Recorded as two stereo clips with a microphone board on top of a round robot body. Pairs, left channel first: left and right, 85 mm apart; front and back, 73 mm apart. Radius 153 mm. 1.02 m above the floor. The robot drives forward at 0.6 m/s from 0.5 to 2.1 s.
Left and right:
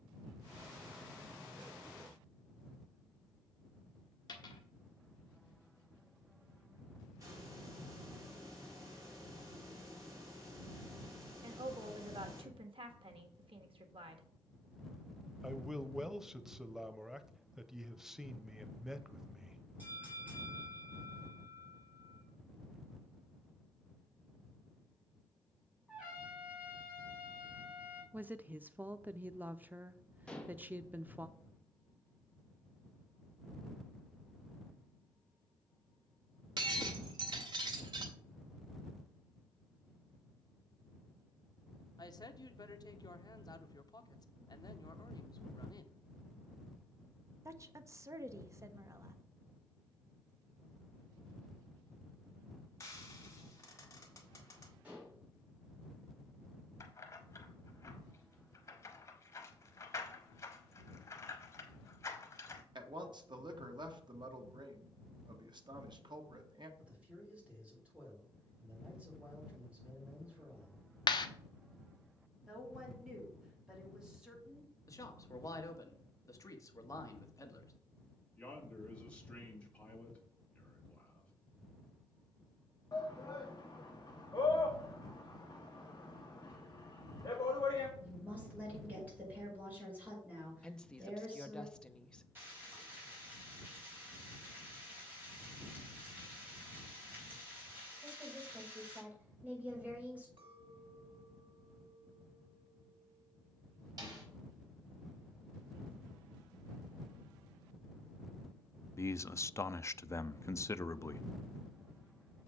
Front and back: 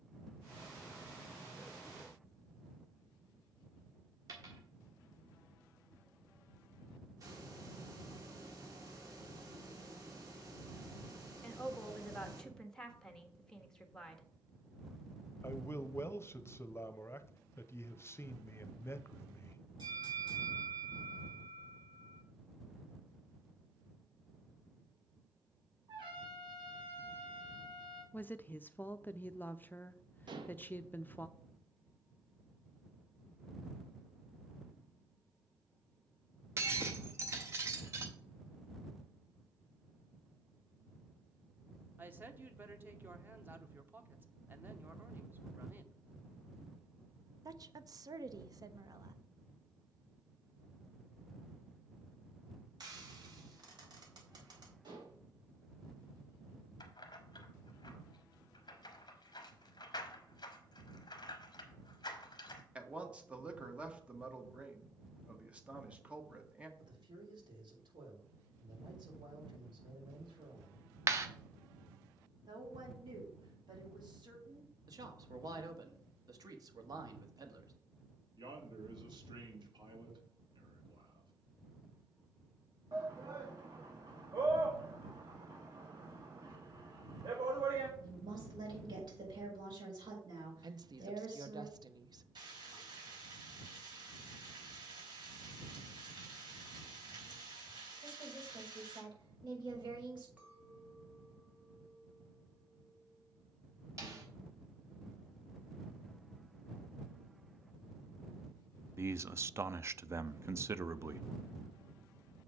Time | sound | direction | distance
4.3 | a dropped coin | 130° left | 1.1 m
7.2 | a hiss | 140° right | 2.5 m
11.4 | a woman speaking | 80° right | 1.4 m
15.4 | a man speaking | 10° right | 0.9 m
19.8 | a bell | 160° right | 4 m
25.9 | a trumpet | 170° right | 4 m
28.1 | a woman speaking | 40° right | 0.6 m
30.3 | dishes clattering | 170° left | 1.0 m
36.6 | breaking glass | 125° right | 0.6 m
42.0 | a woman speaking | 120° left | 1.1 m
47.5 | a woman speaking | 145° right | 0.8 m
52.8 | frying | 150° left | 1.9 m
54.8 | dishes clattering | 165° right | 4.5 m
56.8 | keys jangling | 35° left | 0.6 m
62.8 | a man speaking | 105° right | 1.6 m
66.8 | a man speaking | 165° right | 4 m
71.1 | a clap | 125° left | 0.7 m
72.5 | a woman speaking | 170° right | 3 m
74.9 | a man speaking | 145° left | 1.3 m
78.4 | a man speaking | 165° left | 2 m
82.9 | a shout | 145° left | 1.4 m
88.0 | a woman speaking | 160° right | 5.5 m
90.6 | a woman speaking | 170° left | 0.9 m
92.3 | frying | 160° right | 4.5 m
98.0 | a woman speaking | 165° right | 5 m
100.4 | a clink | 110° right | 2 m
104.0 | a snare drum | 135° right | 3.5 m
109.0 | a man speaking | 140° left | 0.5 m